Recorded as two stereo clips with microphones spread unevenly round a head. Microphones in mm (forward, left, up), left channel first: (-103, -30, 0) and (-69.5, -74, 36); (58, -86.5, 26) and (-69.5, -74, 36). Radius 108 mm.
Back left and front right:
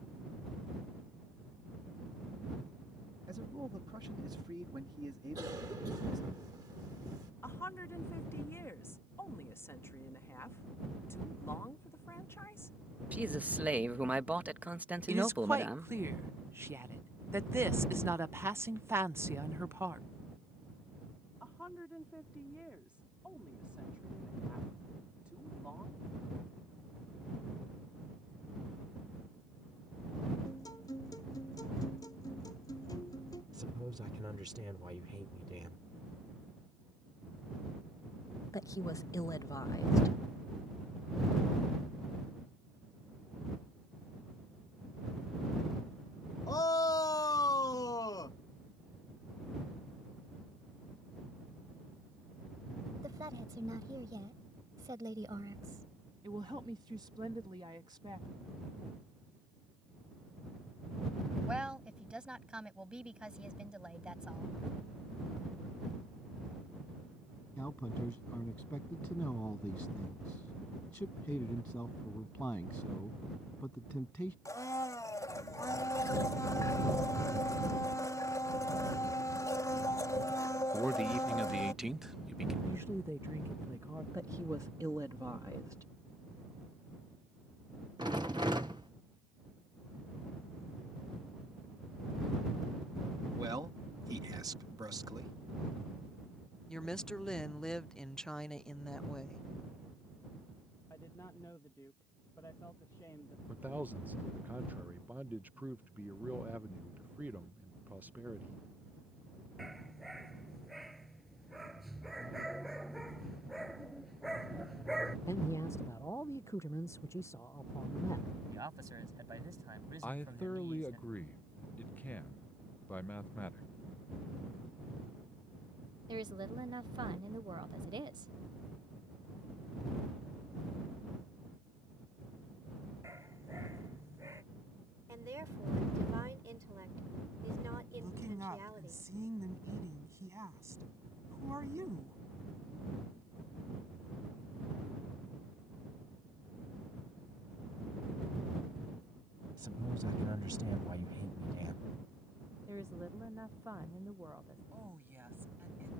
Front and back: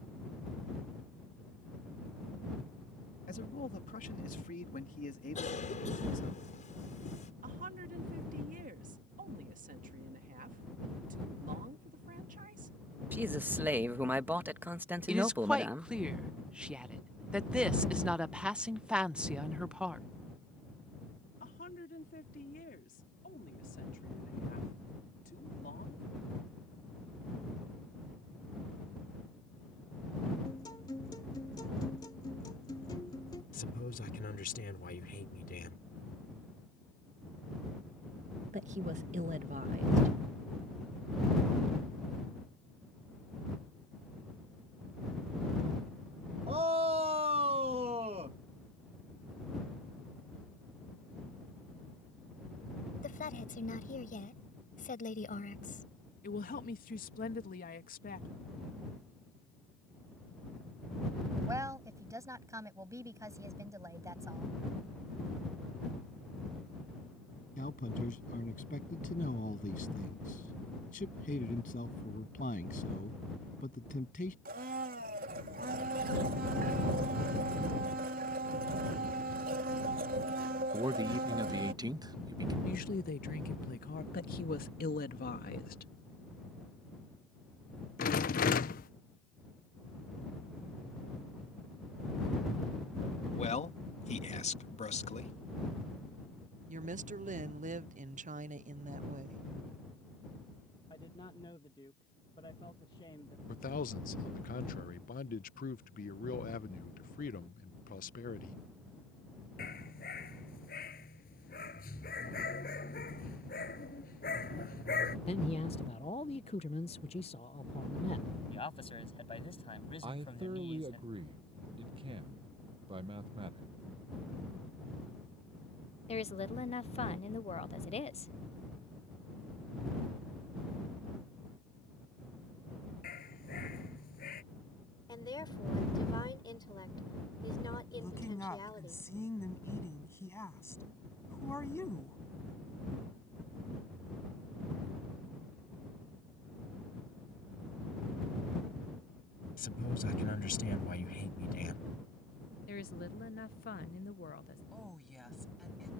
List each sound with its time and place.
3.3 s a man speaking: 15° right
5.3 s a cough: 30° right
7.4 s a woman speaking: straight behind
13.1 s a man speaking: 110° right
15.1 s a woman speaking: 105° right
21.4 s a woman speaking: 30° left
30.4 s a guitar: 65° left
33.5 s a man speaking: 5° left
38.5 s a woman speaking: 125° left
46.5 s a shout: 110° left
53.0 s a woman speaking: 20° right
56.2 s a woman speaking: straight ahead
61.5 s a woman speaking: 120° right
67.6 s a man speaking: 45° left
74.5 s a blender: 150° left
80.7 s a man speaking: 130° right
82.7 s a woman speaking: 5° left
84.1 s a woman speaking: 15° left
88.0 s a rattle: 15° left
93.3 s a man speaking: 35° right
96.7 s a woman speaking: 165° right
100.9 s a man speaking: 60° left
103.5 s a man speaking: straight ahead
109.6 s a dog barking: 30° left
115.3 s a man speaking: 55° left
118.5 s a man speaking: 50° right
120.0 s a man speaking: 150° right
126.1 s a woman speaking: 40° right
133.0 s a dog barking: 20° left
135.1 s a woman speaking: 65° right
138.0 s a woman speaking: 75° right
149.6 s a man speaking: straight ahead
152.7 s a woman speaking: 15° left
154.7 s a woman speaking: 95° right